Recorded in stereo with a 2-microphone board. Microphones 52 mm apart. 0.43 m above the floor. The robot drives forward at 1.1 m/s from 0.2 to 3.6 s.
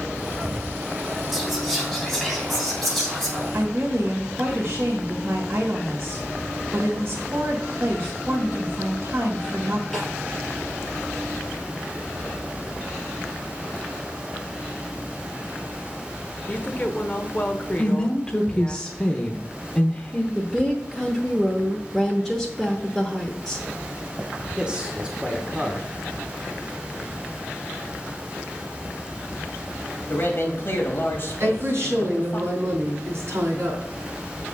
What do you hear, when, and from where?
1.3 s whispering: 5° right (ahead or behind), 2.5 m; by 3.4 s centre (ahead or behind), 4.5 m
3.5 s a woman speaking: 45° right (ahead or behind), 1.6 m
9.9 s a snare drum: centre (ahead or behind), 3.5 m
16.5 s a woman speaking: 25° left (ahead or behind), 0.9 m
17.8 s a woman speaking: 15° left (ahead or behind), 0.8 m
20.4 s a woman speaking: 5° left (ahead or behind), 0.9 m
24.6 s a man speaking: 20° right (ahead or behind), 1.0 m
30.1 s a man speaking: 40° left (ahead or behind), 2 m
31.4 s a woman speaking: 55° right (ahead or behind), 3 m